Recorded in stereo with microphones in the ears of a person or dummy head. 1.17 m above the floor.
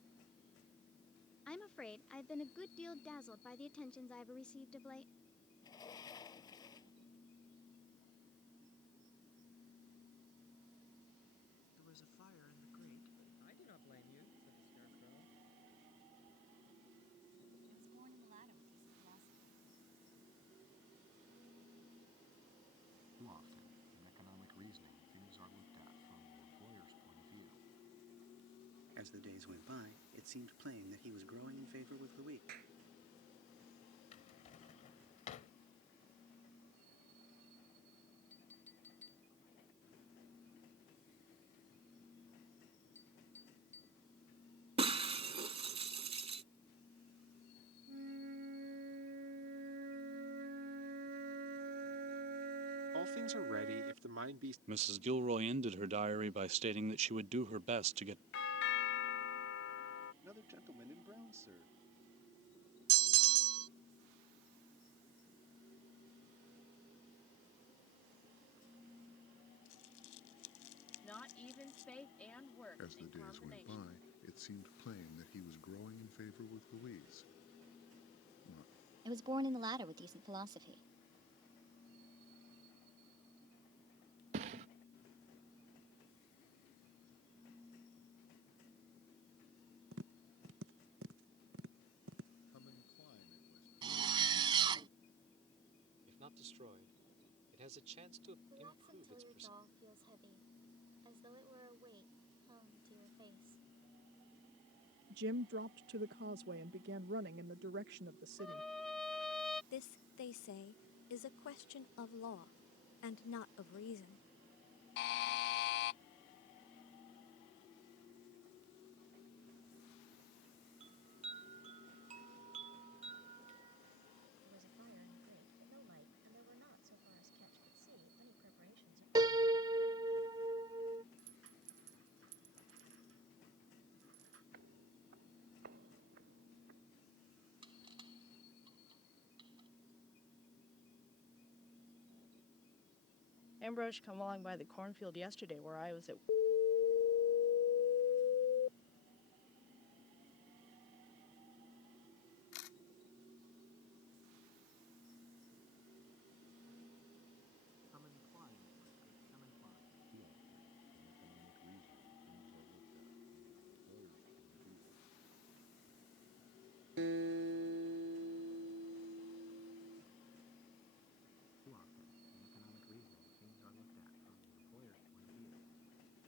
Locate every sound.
1.5 s a woman speaking: 5° left (ahead or behind)
5.6 s a sliding door: 15° left (ahead or behind)
11.8 s a woman speaking: 80° left
13.4 s a man speaking: 45° left (ahead or behind)
17.7 s a woman speaking: 50° right (ahead or behind)
23.2 s a man speaking: 30° right (ahead or behind)
29.0 s a man speaking: 85° right
32.5 s a clap: 60° right (ahead or behind)
34.1 s a drawer: 35° left (ahead or behind)
38.3 s a clink: 5° left (ahead or behind)
44.8 s breaking glass: 40° right (ahead or behind)
47.9 s a flute: 60° right (ahead or behind)
52.9 s a man speaking: 85° right
54.7 s a man speaking: 40° right (ahead or behind)
58.3 s a doorbell: 60° left (ahead or behind)
60.2 s a man speaking: 15° right (ahead or behind)
62.9 s a bell: 75° right (ahead or behind)
69.7 s crumpling: 75° left (ahead or behind)
71.0 s a woman speaking: centre (ahead or behind)
72.8 s a man speaking: 55° left (ahead or behind)
79.0 s a woman speaking: 25° right (ahead or behind)
84.3 s a thud: 35° right (ahead or behind)
89.9 s tapping: 75° right (ahead or behind)
92.5 s a man speaking: 80° left
93.8 s a zipper: 30° right (ahead or behind)
96.1 s a man speaking: 40° right (ahead or behind)
98.5 s a woman speaking: 30° right (ahead or behind)
105.1 s a woman speaking: 65° right (ahead or behind)
108.4 s a trumpet: 5° right (ahead or behind)
109.7 s a woman speaking: 65° left (ahead or behind)
115.0 s a buzzer: 50° left (ahead or behind)
120.8 s a chime: 50° right (ahead or behind)
124.4 s a woman speaking: 75° right (ahead or behind)
129.2 s a piano: 25° right (ahead or behind)
131.2 s a rattle: 75° right (ahead or behind)
134.5 s footsteps: 60° right (ahead or behind); by 136.8 s 65° right (ahead or behind)
137.6 s crushing: 35° right (ahead or behind)
143.6 s a woman speaking: 5° right (ahead or behind)
146.3 s an alarm: 55° left (ahead or behind)
152.5 s a camera shutter: 70° left (ahead or behind)
157.9 s a man speaking: 20° right (ahead or behind)
160.1 s a man speaking: 55° right (ahead or behind)
167.0 s a guitar: 75° right (ahead or behind)
171.7 s a man speaking: 10° left (ahead or behind)